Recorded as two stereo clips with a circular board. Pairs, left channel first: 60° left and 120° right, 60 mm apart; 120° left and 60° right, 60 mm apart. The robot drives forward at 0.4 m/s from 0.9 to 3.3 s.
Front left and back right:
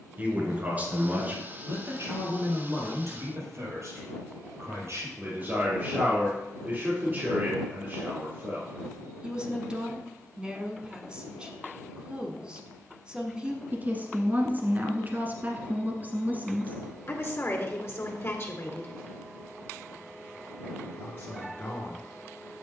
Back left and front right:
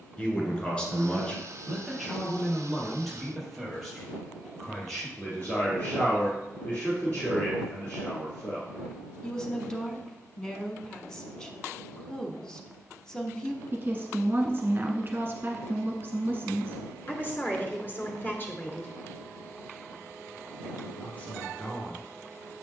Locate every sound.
0.2 s a man speaking: 170° right, 2 m; by 1.4 s 175° right, 2.5 m
1.7 s a man speaking: 145° right, 3.5 m; by 5.1 s 150° right, 4 m
5.2 s a man speaking: straight behind, 2.5 m
9.2 s a woman speaking: 175° right, 1.3 m
13.7 s a woman speaking: 95° right, 1.2 m
17.1 s a woman speaking: 80° left, 1.9 m
20.8 s a man speaking: 80° left, 1.2 m